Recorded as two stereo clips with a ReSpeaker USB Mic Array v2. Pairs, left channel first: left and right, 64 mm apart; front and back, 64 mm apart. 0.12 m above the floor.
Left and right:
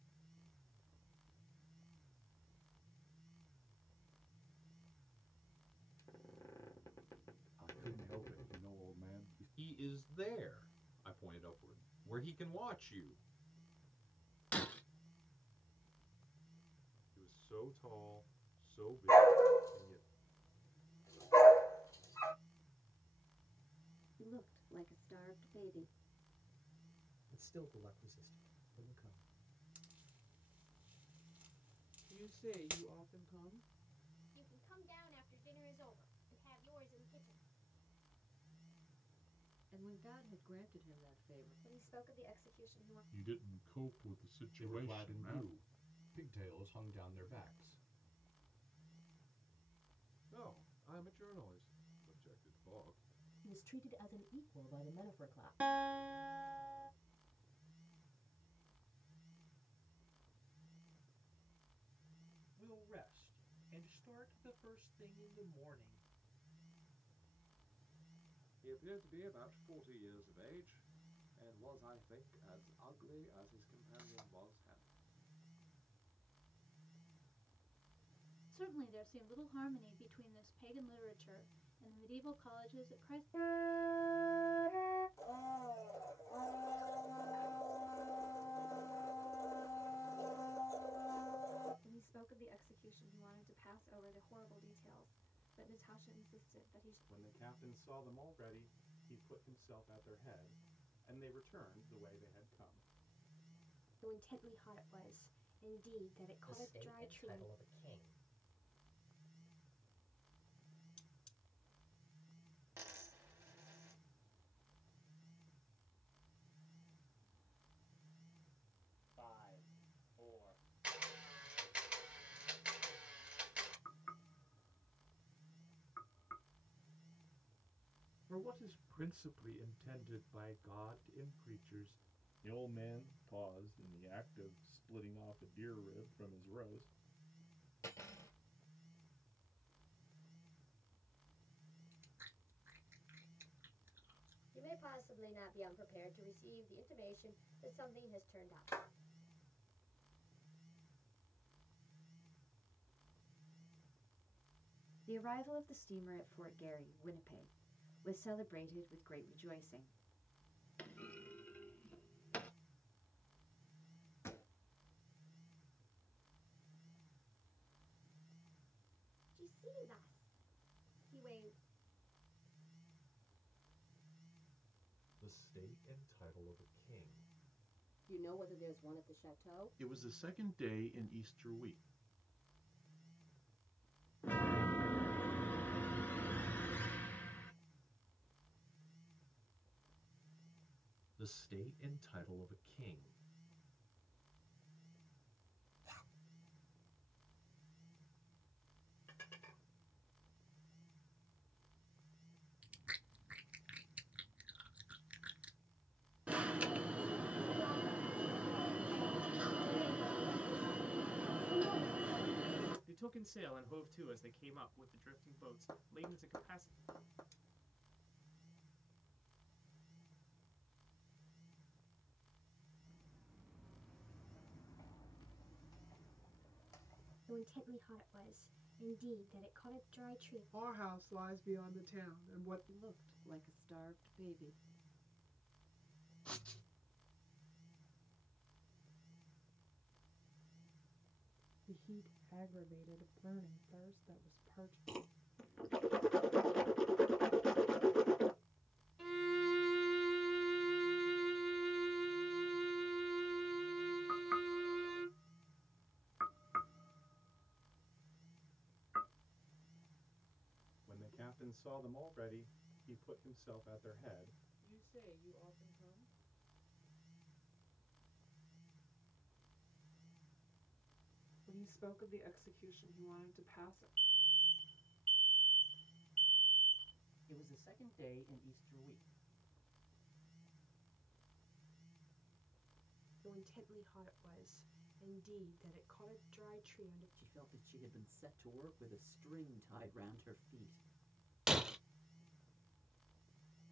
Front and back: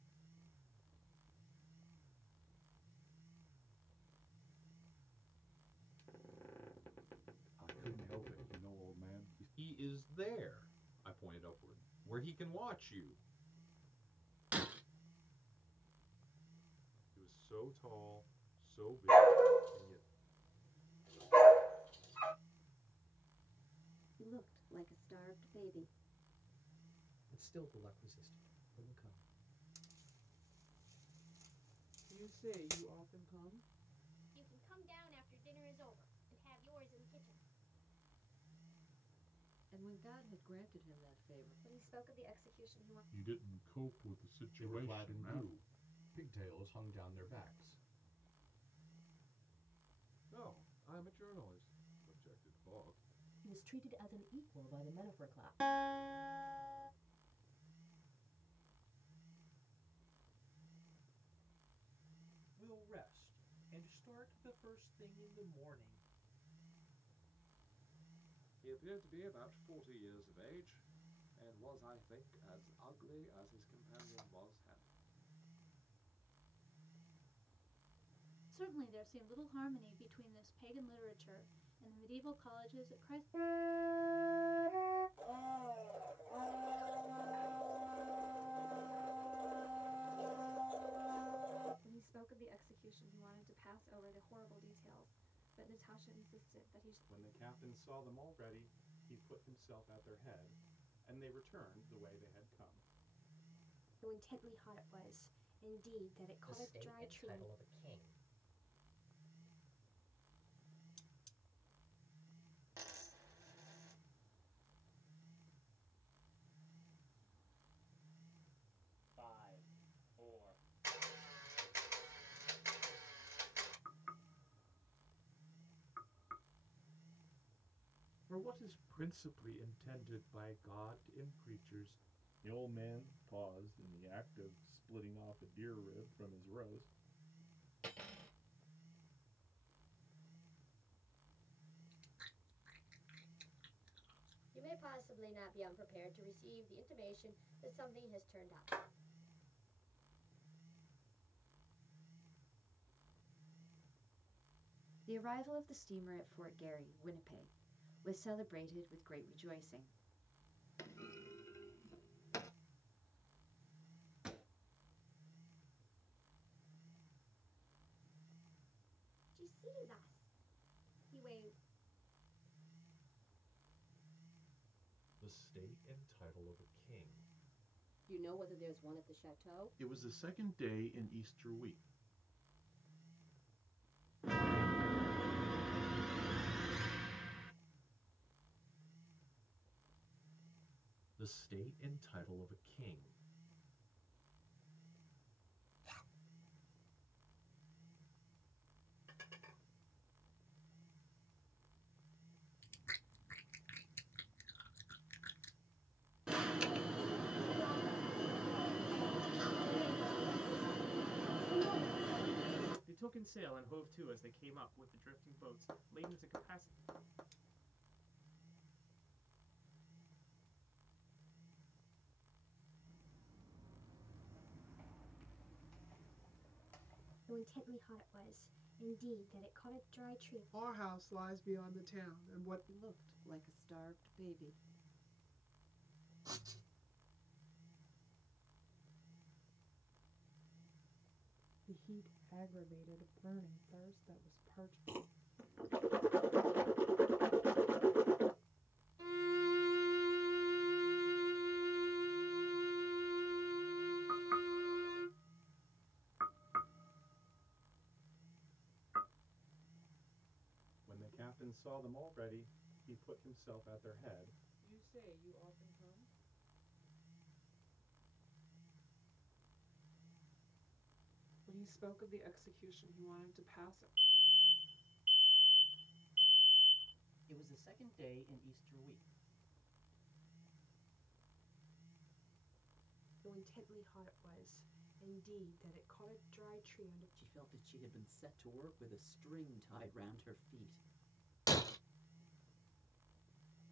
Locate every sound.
6.0 s a squeak: 60° left, 0.9 m
7.6 s a man speaking: 120° right, 1.5 m
9.6 s a man speaking: 35° left, 1.1 m
14.5 s breaking glass: 135° left, 1.0 m
17.2 s a man speaking: 60° left, 1.1 m
19.1 s a dog barking: 70° left, 1.5 m
24.2 s a woman speaking: 50° left, 2.0 m
27.3 s a man speaking: 115° right, 1.6 m
29.8 s a pop: 155° right, 1.5 m
32.1 s a woman speaking: 160° left, 1.5 m
34.3 s a woman speaking: 115° left, 2.5 m
39.7 s a woman speaking: 115° right, 1.3 m
41.6 s a woman speaking: 110° left, 2.5 m
43.1 s a man speaking: 20° left, 1.5 m
44.6 s a man speaking: 135° right, 2.5 m
50.3 s a man speaking: 15° left, 1.3 m
53.4 s a woman speaking: 115° left, 2.5 m
55.6 s a guitar: 125° right, 1.0 m
62.6 s a man speaking: 145° right, 2.5 m
68.6 s a man speaking: 115° right, 1.2 m
73.9 s a pop: 145° right, 2.5 m
78.5 s a woman speaking: 70° left, 1.2 m
83.3 s a flute: 140° left, 1.1 m
85.2 s a blender: 115° left, 1.3 m
91.8 s a woman speaking: 120° left, 2 m
97.1 s a man speaking: 100° left, 2 m
104.0 s a woman speaking: 70° left, 1.2 m
106.5 s a man speaking: 115° left, 2.5 m
111.0 s cutlery clinking: 55° left, 0.7 m
112.8 s a dropped coin: 135° right, 1.3 m
119.2 s a man speaking: 120° left, 2.5 m
120.8 s a camera shutter: 150° right, 1.9 m
123.8 s knocking: 90° left, 1.0 m
128.3 s a man speaking: 75° right, 1.1 m
132.4 s a man speaking: 140° left, 2 m
137.8 s cutlery clinking: 75° left, 1.7 m
141.9 s chewing: 115° right, 1.2 m
144.5 s a woman speaking: 70° left, 2 m
148.7 s a clap: 120° left, 2.5 m
155.1 s a woman speaking: 95° left, 1.5 m
160.8 s a clunk: 30° left, 0.5 m
164.2 s a pop: 110° left, 0.7 m
169.3 s a woman speaking: 90° right, 1.8 m
175.2 s a man speaking: 85° left, 1.9 m
178.1 s a woman speaking: 110° left, 1.7 m
179.8 s a man speaking: 140° right, 1.1 m
184.2 s a chime: 100° left, 0.7 m
191.2 s a man speaking: 35° left, 1.6 m
195.8 s a zipper: 75° right, 2.0 m
199.1 s dishes clattering: 140° left, 1.5 m
202.6 s chewing: 30° right, 0.6 m
206.3 s an alarm: 120° right, 0.8 m
212.9 s a man speaking: 170° right, 1.3 m
215.7 s tapping: 85° left, 1.3 m
217.3 s scissors: 95° left, 1.8 m
222.8 s footsteps: 160° right, 1.1 m; by 227.2 s 60° left, 1.7 m
227.3 s a woman speaking: 55° right, 1.7 m
230.5 s a woman speaking: 90° right, 1.2 m
232.7 s a woman speaking: 110° right, 1.1 m
236.2 s writing: 160° left, 0.8 m
241.7 s a woman speaking: 135° right, 1.4 m
244.9 s a whoosh: 165° left, 1.3 m
249.0 s a violin: 175° right, 1.4 m
254.1 s knocking: 155° right, 1.7 m
260.9 s a man speaking: 155° left, 1.5 m
264.6 s a woman speaking: 125° left, 2.5 m
271.5 s a woman speaking: 85° left, 1.9 m
274.0 s a fire alarm: 115° left, 2.5 m
277.3 s a man speaking: 100° left, 2.5 m
283.2 s a woman speaking: 35° right, 1.1 m
287.2 s a woman speaking: 100° right, 1.4 m
291.5 s breaking glass: 10° right, 0.6 m